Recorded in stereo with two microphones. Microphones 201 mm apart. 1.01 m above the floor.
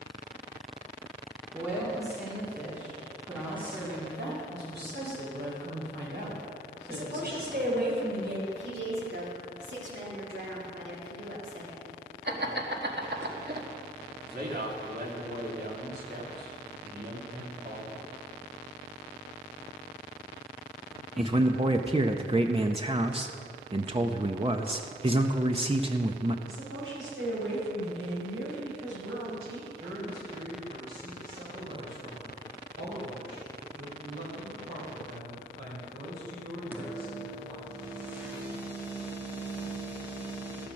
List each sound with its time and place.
1.5 s a woman speaking: 10° right (ahead or behind), 2.5 m
4.1 s a woman speaking: 60° right (ahead or behind), 4 m
6.9 s a woman speaking: 50° right (ahead or behind), 3.5 m
8.5 s a woman speaking: 65° right (ahead or behind), 3 m
12.3 s laughter: 55° right (ahead or behind), 1.5 m
14.3 s a man speaking: 50° right (ahead or behind), 2 m
21.2 s a man speaking: 25° right (ahead or behind), 0.6 m
26.4 s a woman speaking: 85° right, 5 m
29.8 s a man speaking: 65° right (ahead or behind), 4 m
36.7 s a microwave: 10° right (ahead or behind), 1.8 m